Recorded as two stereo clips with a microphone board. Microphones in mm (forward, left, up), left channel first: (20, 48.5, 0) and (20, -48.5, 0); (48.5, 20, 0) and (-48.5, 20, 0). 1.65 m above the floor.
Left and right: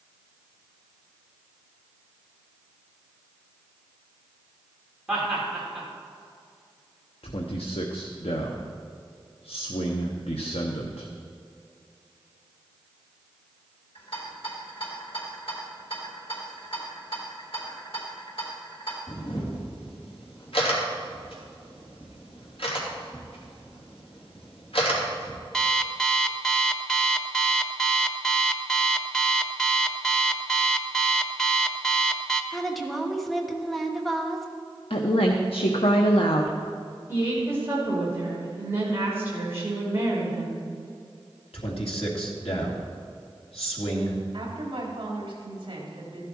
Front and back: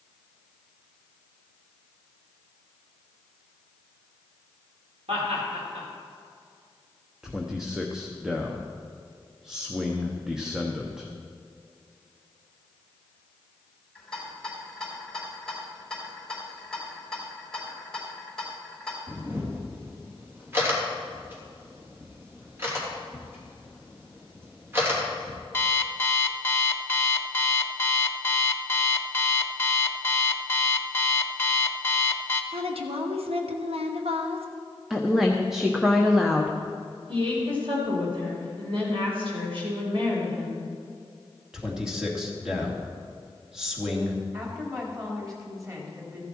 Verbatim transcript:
twenty-six down. Swing descendant. Haven't you always lived in the Land of Oz? At length she cried aloud. He ate his supper with her, and then asked her if she would marry him. twenty-six down. Swing. After my father's consent had been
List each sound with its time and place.
5.1 s laughter: 175° right, 4.5 m
7.2 s a man speaking: 95° left, 1.1 m
13.9 s a rattle: 85° left, 3.5 m
19.1 s a camera shutter: 115° left, 3 m
25.5 s an alarm clock: 10° left, 0.8 m
32.5 s a woman speaking: straight behind, 1.2 m
34.9 s a woman speaking: 95° left, 0.9 m
37.1 s a woman speaking: 155° right, 5 m
41.5 s a man speaking: 95° left, 2.5 m
44.3 s a woman speaking: 125° right, 3.5 m